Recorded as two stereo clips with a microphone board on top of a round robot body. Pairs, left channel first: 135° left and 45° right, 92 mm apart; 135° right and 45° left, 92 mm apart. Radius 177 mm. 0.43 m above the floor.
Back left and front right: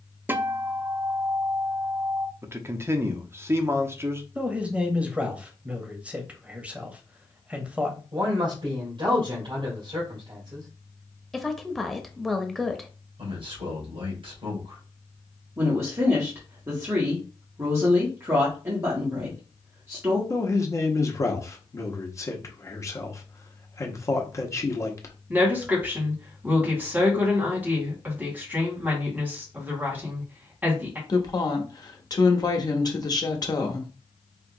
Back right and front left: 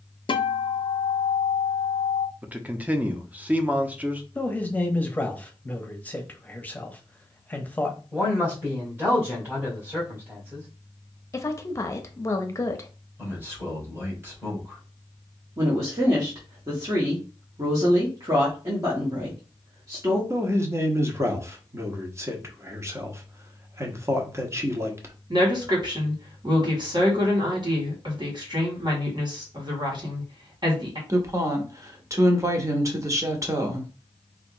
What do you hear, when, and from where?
0.3 s a guitar: 110° right, 0.5 m
2.4 s a man speaking: 10° right, 0.9 m
4.3 s a man speaking: 95° right, 1.1 m
8.1 s a man speaking: 20° right, 2.5 m
11.3 s a woman speaking: 140° right, 0.9 m
13.2 s a man speaking: 20° right, 2.5 m
15.6 s a woman speaking: 10° left, 1.7 m
20.3 s a man speaking: 95° left, 1.1 m
25.3 s a woman speaking: 25° left, 2 m
31.1 s a woman speaking: 95° left, 1.2 m